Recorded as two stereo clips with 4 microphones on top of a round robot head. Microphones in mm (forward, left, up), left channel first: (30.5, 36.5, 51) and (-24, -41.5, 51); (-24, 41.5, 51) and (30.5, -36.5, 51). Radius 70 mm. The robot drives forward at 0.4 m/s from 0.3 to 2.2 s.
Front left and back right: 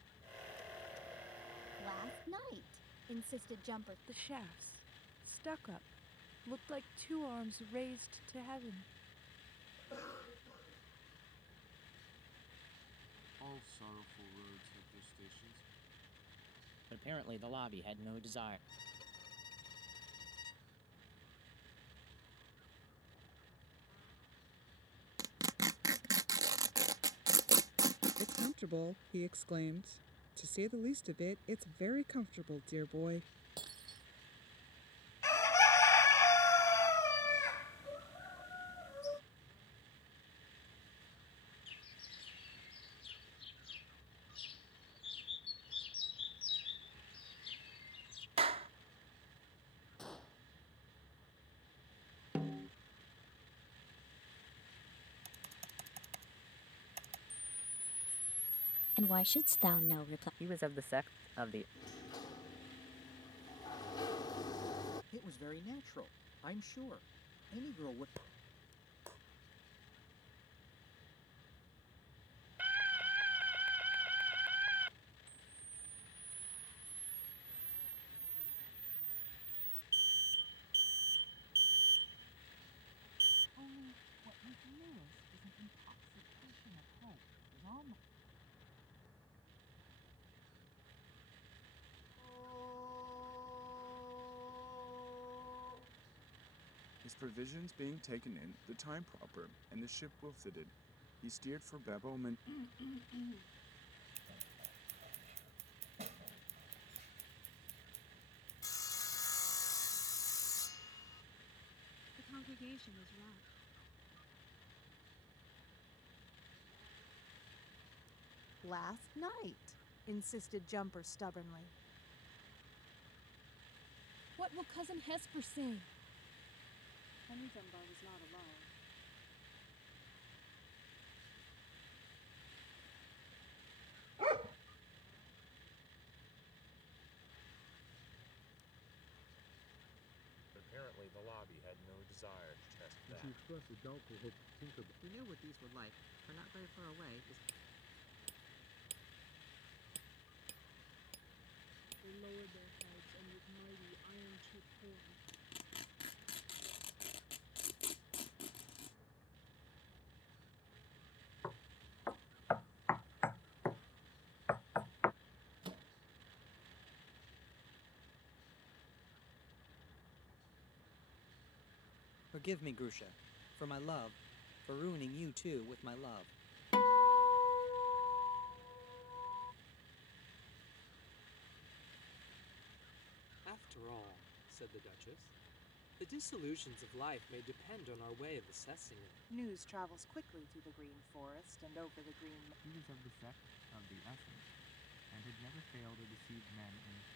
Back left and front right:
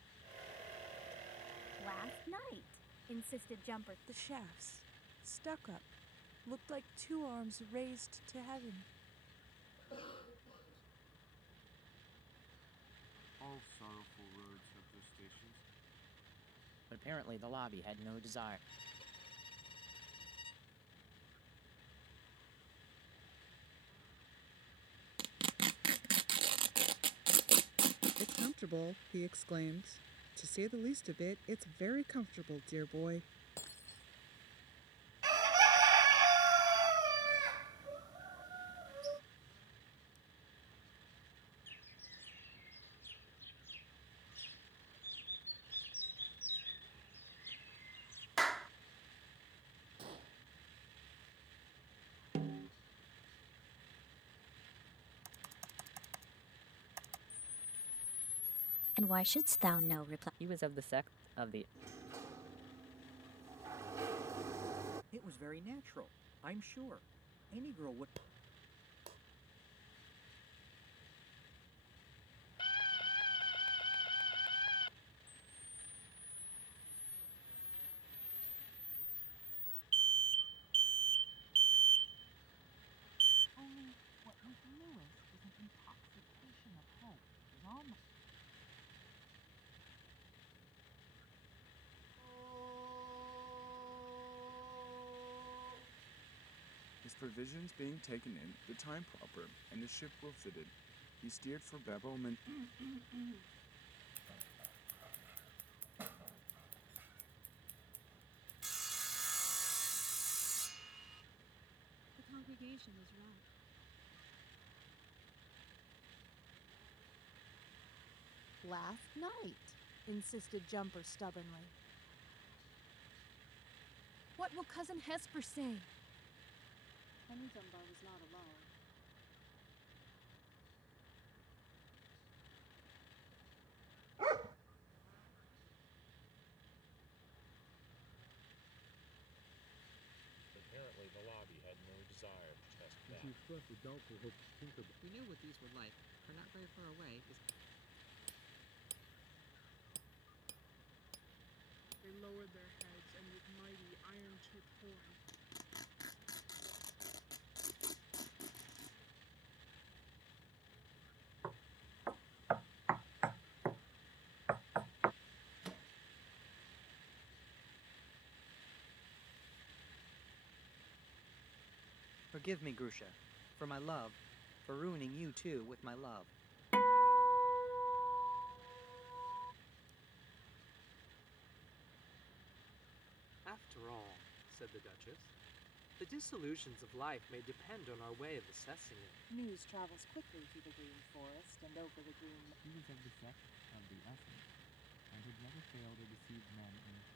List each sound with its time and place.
1.8 s a woman speaking: 165° right
4.1 s a woman speaking: 70° right
9.8 s a cough: 115° left
13.4 s a man speaking: 160° right
16.9 s a man speaking: 110° right
18.7 s a violin: 100° left
25.2 s tearing paper: 75° right
28.2 s a woman speaking: 95° right
33.6 s breaking glass: 170° right
35.2 s a bird: 5° right
41.7 s a bird: 60° left
48.4 s a clap: 145° right
50.0 s a gunshot: 30° right
52.4 s a snare drum: 50° right
55.2 s typing on a keyboard: 115° right
57.3 s a camera shutter: 145° left
59.0 s a woman speaking: 35° left
60.4 s a man speaking: 60° right
61.8 s a sliding door: 5° left
65.1 s a man speaking: 10° left
68.2 s an explosion: 60° right
72.6 s a scream: 165° left
75.3 s a camera shutter: 170° right
79.9 s an alarm: 70° right
83.6 s a woman speaking: 155° right
92.2 s singing: 5° right
97.0 s a man speaking: 175° right
102.5 s throat clearing: 10° left
104.2 s scissors: 125° right
108.6 s sawing: 30° left
112.2 s a woman speaking: 30° right
118.6 s a woman speaking: 100° left
124.4 s a woman speaking: 140° right
127.3 s a woman speaking: 85° left
134.2 s a dog barking: 100° right
140.5 s a man speaking: 115° left
143.1 s a man speaking: 95° left
145.0 s a man speaking: 65° right
147.5 s hammering: 105° right
152.0 s a woman speaking: 145° right
155.3 s tearing paper: 80° left
161.4 s knocking: straight ahead
165.6 s a microwave: 135° right
172.3 s a man speaking: 50° left
176.7 s a guitar: 60° left
183.4 s a man speaking: 50° left
189.3 s a woman speaking: 150° left
192.6 s a man speaking: 150° left